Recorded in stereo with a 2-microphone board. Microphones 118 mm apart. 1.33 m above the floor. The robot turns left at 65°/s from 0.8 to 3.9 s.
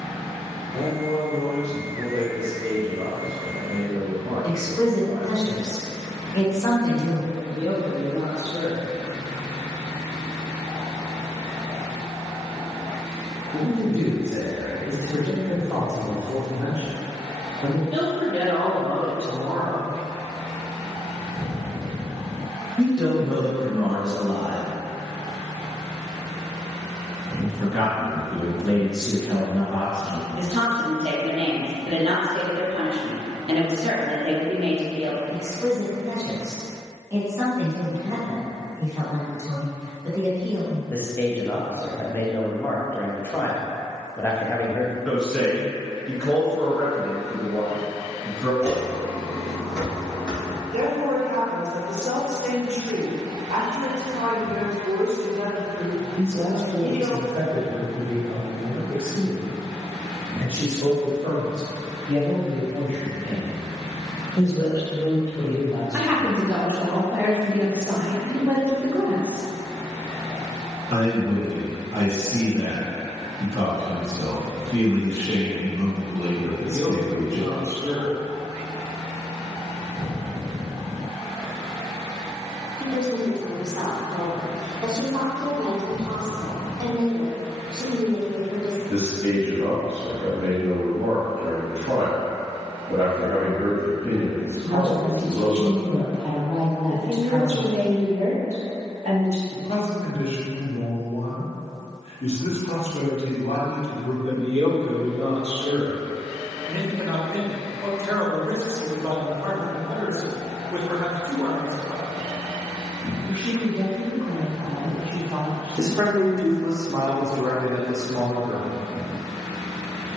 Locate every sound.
0.7 s a man speaking: 130° left, 0.9 m; by 2.2 s 35° left, 0.9 m
2.3 s a man speaking: 20° left, 0.5 m; by 5.4 s 80° right, 0.5 m
4.4 s a woman speaking: 30° left (ahead or behind), 0.9 m
7.3 s a man speaking: 70° right (ahead or behind), 1.1 m
13.5 s a man speaking: 25° right (ahead or behind), 0.6 m
17.9 s a woman speaking: 55° right (ahead or behind), 1.2 m
22.8 s a man speaking: 5° left (ahead or behind), 1.6 m
27.4 s a man speaking: centre (ahead or behind), 1.7 m
30.4 s a woman speaking: 60° right (ahead or behind), 0.6 m
35.3 s a woman speaking: 25° right (ahead or behind), 1.1 m
40.9 s a man speaking: 20° left (ahead or behind), 0.5 m
45.0 s a man speaking: 5° left (ahead or behind), 1.6 m
48.6 s footsteps: 10° right (ahead or behind), 1.7 m; by 50.6 s 10° left (ahead or behind), 1.3 m
50.7 s a woman speaking: 75° right (ahead or behind), 0.8 m
56.1 s a man speaking: 50° right (ahead or behind), 1.4 m
62.1 s a man speaking: 65° right (ahead or behind), 1.3 m
64.4 s a man speaking: 30° left (ahead or behind), 0.8 m
65.9 s a woman speaking: 10° right (ahead or behind), 0.6 m
70.9 s a man speaking: 60° right (ahead or behind), 1.6 m
76.4 s a man speaking: 25° right (ahead or behind), 0.6 m
82.8 s a woman speaking: 35° right (ahead or behind), 0.7 m
88.9 s a man speaking: 65° right (ahead or behind), 1.2 m
94.7 s a woman speaking: 45° right (ahead or behind), 1.0 m
96.9 s a woman speaking: 70° right (ahead or behind), 0.9 m
99.5 s a man speaking: 55° left (ahead or behind), 0.7 m
104.2 s a man speaking: 65° right (ahead or behind), 1.0 m
106.7 s a man speaking: 20° right (ahead or behind), 0.7 m
113.3 s a woman speaking: 45° right (ahead or behind), 1.1 m
115.8 s a man speaking: 30° right (ahead or behind), 0.6 m